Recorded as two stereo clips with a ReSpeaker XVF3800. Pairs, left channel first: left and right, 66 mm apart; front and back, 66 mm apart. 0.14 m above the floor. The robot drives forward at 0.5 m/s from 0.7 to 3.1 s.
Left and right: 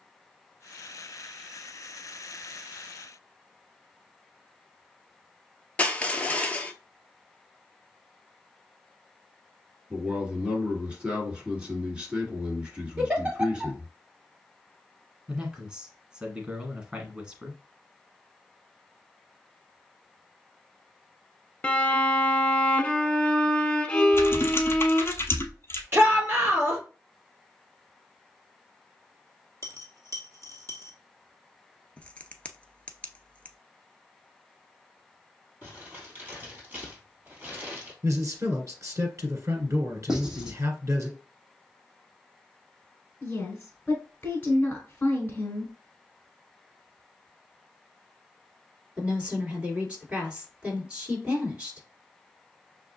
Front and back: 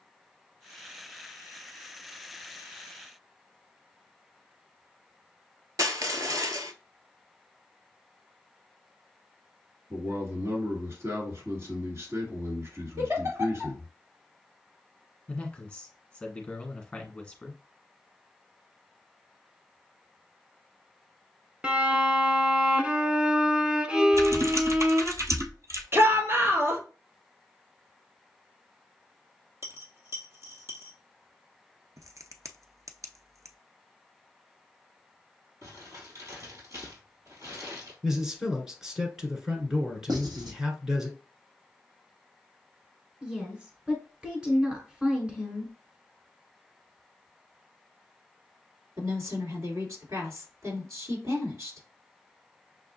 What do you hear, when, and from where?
5.8 s crushing: 155° left, 0.6 m
9.9 s a man speaking: 155° right, 2 m
13.0 s a giggle: 160° right, 2 m
15.3 s a man speaking: 45° right, 1.2 m
21.6 s a violin: 130° left, 0.6 m
24.1 s typing on a keyboard: 140° left, 0.7 m
25.9 s a shout: 135° right, 2 m
29.6 s a dropped coin: 130° right, 1.0 m
32.0 s a crack: 160° left, 0.6 m
35.6 s crumpling: 150° right, 3 m
38.0 s a man speaking: 105° right, 1.6 m
40.1 s writing: 175° right, 2 m
43.2 s a woman speaking: 115° left, 1.3 m
49.0 s a woman speaking: 160° right, 3 m